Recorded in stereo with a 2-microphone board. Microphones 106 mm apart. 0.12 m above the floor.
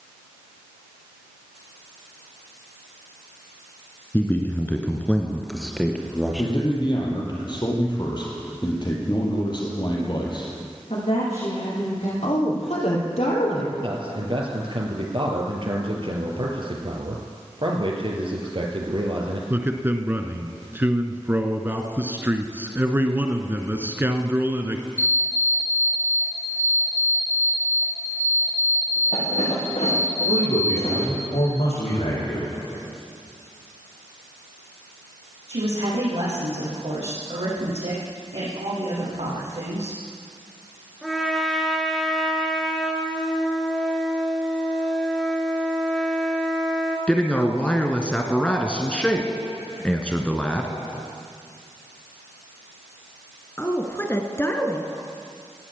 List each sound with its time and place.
4.1 s a man speaking: 20° left (ahead or behind), 1.3 m; by 6.6 s centre (ahead or behind), 3 m
6.4 s a man speaking: 45° left (ahead or behind), 3.5 m
10.9 s a woman speaking: 80° left, 7.5 m
12.2 s a woman speaking: 70° left (ahead or behind), 4.5 m
13.8 s a man speaking: 50° right (ahead or behind), 2.5 m
19.5 s a man speaking: 20° right (ahead or behind), 1.1 m
25.0 s an alarm clock: 80° left, 8 m
30.2 s a man speaking: 80° left, 7 m
35.5 s a woman speaking: 75° right (ahead or behind), 6.5 m
41.0 s a trumpet: centre (ahead or behind), 1.8 m
47.1 s a man speaking: 10° left (ahead or behind), 1.3 m
53.6 s a woman speaking: 20° left (ahead or behind), 1.7 m